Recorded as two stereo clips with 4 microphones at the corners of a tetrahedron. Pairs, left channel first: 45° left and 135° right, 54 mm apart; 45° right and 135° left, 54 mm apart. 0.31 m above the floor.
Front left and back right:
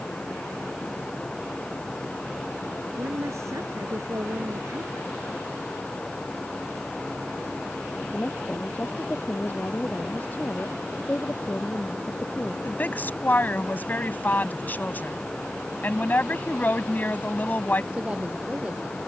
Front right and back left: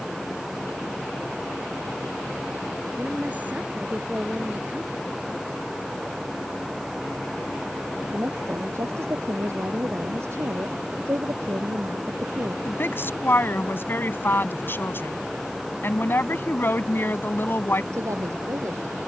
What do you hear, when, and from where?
3.0 s a woman speaking: 165° right
8.1 s a woman speaking: 100° left
12.7 s a woman speaking: 5° right
17.9 s a woman speaking: 160° left